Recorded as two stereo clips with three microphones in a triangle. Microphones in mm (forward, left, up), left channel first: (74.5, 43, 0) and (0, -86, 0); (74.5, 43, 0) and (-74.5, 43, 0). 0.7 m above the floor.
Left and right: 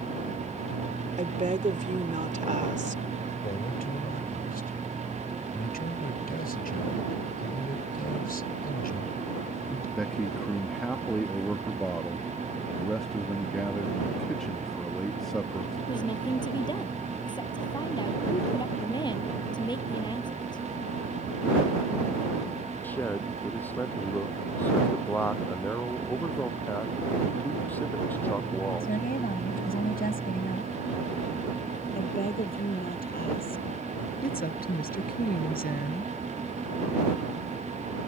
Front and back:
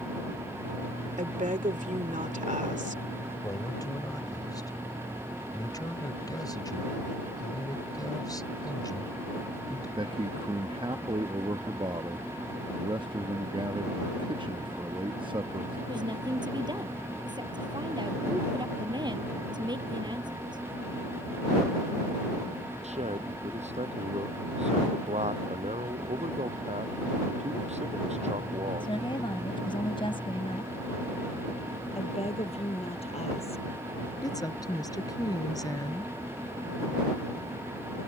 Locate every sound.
1.2 s a woman speaking: 150° right
3.4 s a man speaking: 65° left
10.0 s a man speaking: 145° left
15.9 s a woman speaking: 120° left
22.8 s a man speaking: 140° left
28.8 s a woman speaking: 55° left
31.9 s a woman speaking: 50° left
34.2 s a woman speaking: 65° left